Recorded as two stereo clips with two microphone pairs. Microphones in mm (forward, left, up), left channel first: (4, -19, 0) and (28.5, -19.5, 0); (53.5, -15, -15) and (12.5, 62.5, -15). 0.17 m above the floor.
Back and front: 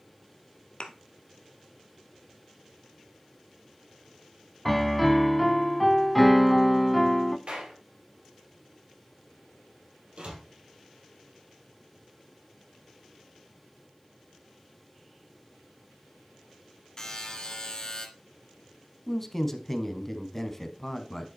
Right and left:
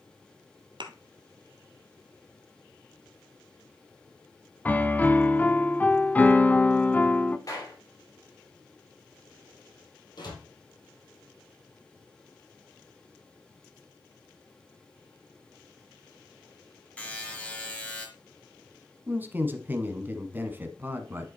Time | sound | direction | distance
0.8 | a thud | 140° left | 1.0 m
4.7 | a piano | 95° right | 0.5 m
7.5 | a clap | 15° right | 3.5 m
10.2 | a door slam | 25° right | 3.5 m
17.0 | a buzzer | 135° right | 1.9 m
19.1 | a man speaking | 120° left | 1.0 m